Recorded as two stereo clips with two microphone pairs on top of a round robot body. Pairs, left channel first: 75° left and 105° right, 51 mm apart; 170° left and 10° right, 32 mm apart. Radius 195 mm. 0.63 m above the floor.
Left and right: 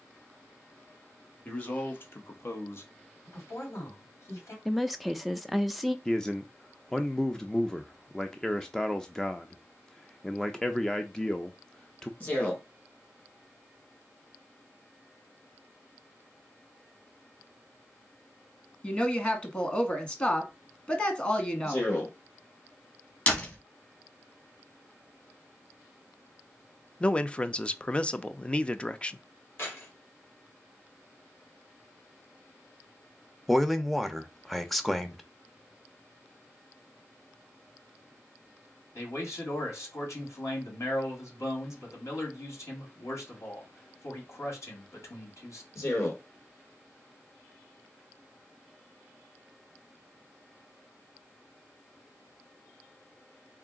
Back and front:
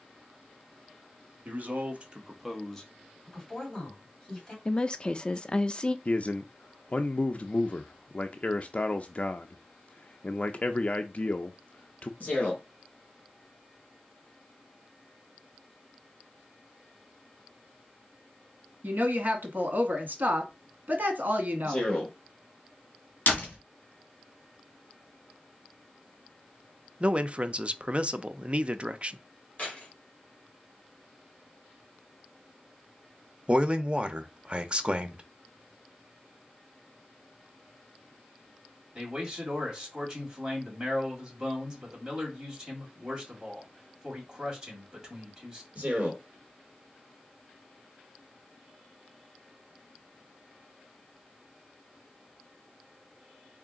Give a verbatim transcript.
He resolved to propose. Before long, he found... In most cases, I have seen... He is an unmoved mover, like Aristotle's God, and like every ideal... To Zero. You know you have to pull over and stop, but that's all you know. Zero. No inference is permissible in either direction. Boiling water, I exclaimed. They wasted o'er a scorching flame the marrow of his bones, but the miller used him worst of all, for he crushed him between two... Zero.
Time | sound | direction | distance
1.4 | a man speaking | 15° left | 1.5 m
3.2 | a woman speaking | 105° left | 3 m
4.7 | a woman speaking | 165° left | 0.5 m
6.0 | a man speaking | 155° left | 0.6 m
12.2 | a man speaking | 135° left | 2.5 m
18.8 | a woman speaking | 15° left | 1.3 m
21.6 | a man speaking | 115° left | 1.6 m
23.3 | a door slam | 140° left | 1.7 m
27.0 | a man speaking | 25° left | 0.6 m
29.6 | keys jangling | 125° left | 1.7 m
33.5 | a man speaking | 5° right | 0.8 m
39.0 | a man speaking | 65° left | 1.8 m
45.8 | a man speaking | 55° left | 1.4 m